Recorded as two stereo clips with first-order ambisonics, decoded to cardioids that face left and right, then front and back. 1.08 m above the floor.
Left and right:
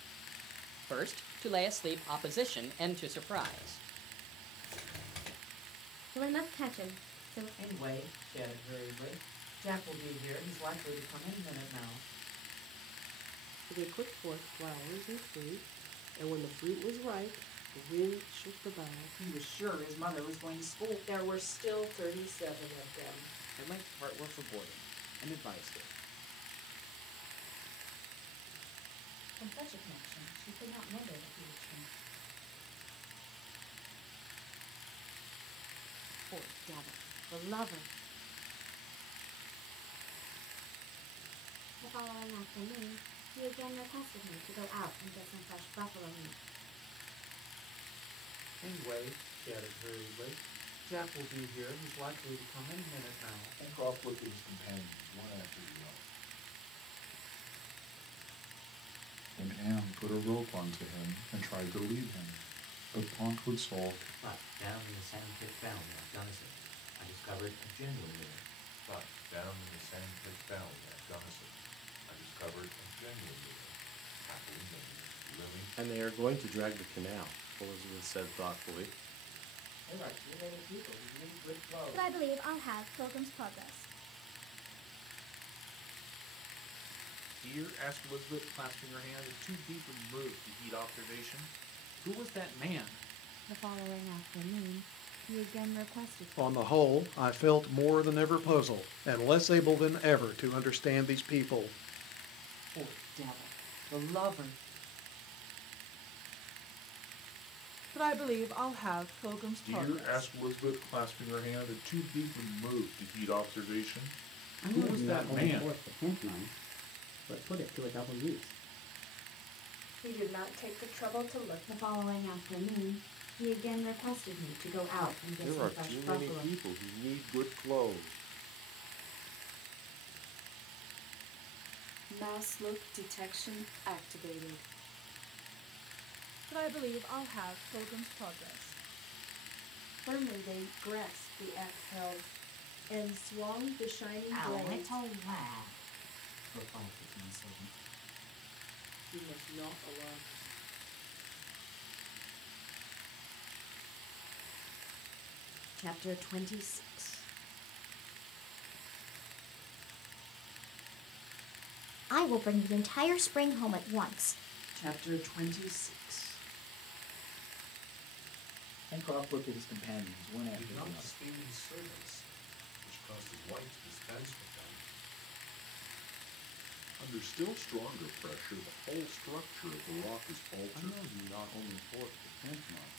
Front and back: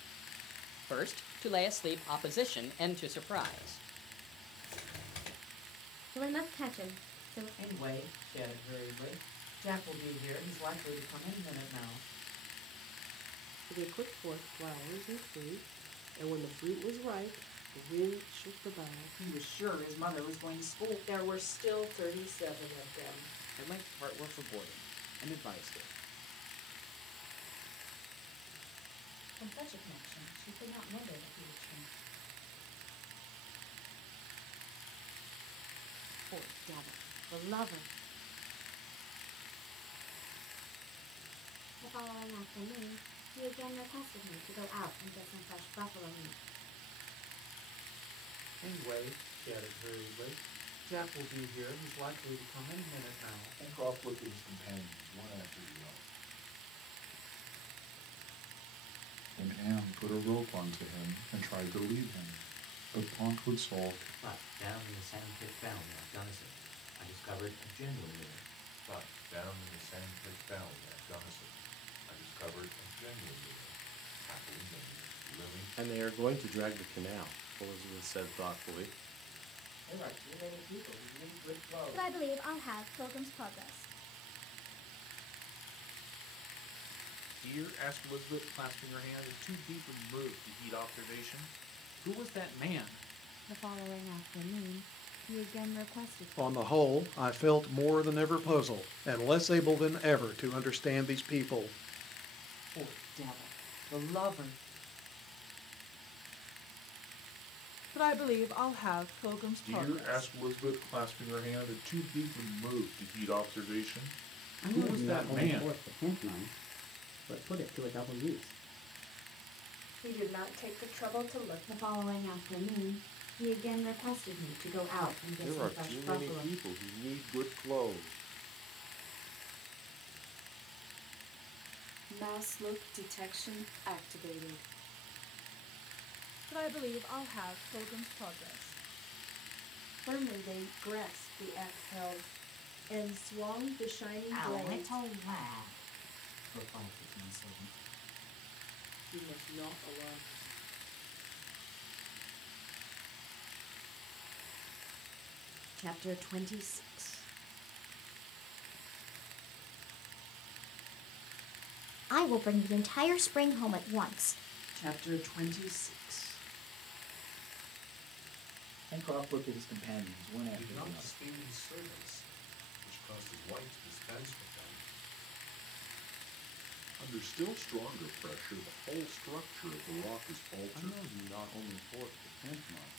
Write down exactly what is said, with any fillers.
First, to lay asleep opposition and to surprise. So we must catch him. So anyway, she added hurriedly, Jack will be here. He's likely to come any minute now. So they put forth flowers and fruit, and when the fruit was ripe, the wind shook the boughs. He was sure his mother was going to school. There were still thirty-seven of them. I'd like to part were for boarding, and advised it. From such a connection, she could not wonder that he would change. Poor devil, the lover. The following afternoon, he again requested me to go out and get some fresh buffalo meat. Anyway, she added hurriedly, Jack will be here. He's likely to come any minute now. Pencroff looked at his companions, one after the other. And Anne put a rope onto him and tried to lead him, but Ponque saw. But down in the sand-pit valley of Gunnison, I discovered a genuine mirror. But down in the sand-pit valley of Gunnison, I discovered a genuine mirror. Happily named Lily. And they are going to drag the canal, Elizabeth said thoughtfully. There are too many people who need good clothes. But I believe I'll have Pilgrim's Progress. Dear, asked Elizabeth, clasping her hands, too deep removed to heed observation. Who was that man? The following afternoon, he again requested. On the whole, I felt more than ever puzzled, and less able than ever to understand these people. Poor devil, the lover. But I believe I'll have Pilgrim's Progress. Dear, asked Elizabeth, clasping her hand, too deep removed to heed observation. Who was that man? The pantomime, but put it to a double use. He did not take the trouble to look. The following afternoon, he again requested me to go out and get some fresh buffalo. There are too many people who need good clothes. Mass look detection activated. But I believe I'll have Pilgrim's Progress. Firmly they grasped the axe helve and swung the shining blade. A little lad, replied his manservant. You must not allow. Chapter twenty-six. I will bring the entire spring home at once. Chapter twenty-six. Pencroff looked at his companions, one after the other. He did not speak to his servants, which caused his wife to dispense with them. Under still stronger pressure, the whole structure of the rock is altered. I know you not only fought the pantomime,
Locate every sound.
0.9 s a man speaking: 35° right, 0.6 m
3.4 s a man speaking: 15° left, 2.5 m
6.2 s a woman speaking: 110° right, 0.7 m
7.6 s a man speaking: 35° left, 2.5 m
13.7 s a woman speaking: 140° right, 0.7 m
19.2 s a woman speaking: 5° right, 1.6 m
21.1 s a woman speaking: 25° left, 2.5 m
23.6 s a man speaking: 45° left, 0.6 m
29.4 s a woman speaking: straight ahead, 1.9 m
36.3 s a woman speaking: 165° right, 0.6 m
41.8 s a woman speaking: 60° right, 1.9 m
48.6 s a man speaking: 175° left, 1.7 m
53.6 s a man speaking: 90° left, 2.5 m
59.4 s a man speaking: 165° right, 1.2 m
64.2 s a man speaking: 50° left, 1.9 m
68.9 s a man speaking: 75° left, 2.0 m
75.8 s a man speaking: 145° right, 0.5 m
79.9 s a man speaking: 25° left, 2.5 m
81.9 s a woman speaking: 75° right, 0.6 m
87.4 s a man speaking: 5° left, 0.9 m
93.5 s a woman speaking: 55° right, 0.5 m
96.4 s a man speaking: 80° left, 0.5 m
102.8 s a woman speaking: 55° right, 0.9 m
108.0 s a woman speaking: 10° right, 0.6 m
109.7 s a man speaking: 90° left, 1.3 m
114.6 s a man speaking: 45° left, 0.7 m
120.0 s a woman speaking: 45° left, 2 m
121.7 s a woman speaking: 105° left, 1.9 m
125.4 s a man speaking: 115° right, 0.5 m
132.1 s a woman speaking: 125° right, 0.8 m
136.5 s a woman speaking: 80° right, 0.5 m
140.1 s a woman speaking: 60° left, 1.7 m
144.3 s a man speaking: 25° left, 2.5 m
149.0 s a woman speaking: 25° left, 2 m
155.8 s a woman speaking: 120° left, 0.6 m
162.1 s a woman speaking: 45° left, 0.7 m
164.8 s a woman speaking: 50° left, 2 m
168.9 s a man speaking: 135° left, 1.2 m
170.5 s a man speaking: 25° left, 2.5 m
177.0 s a man speaking: 120° left, 1.0 m
180.7 s a man speaking: 70° left, 0.9 m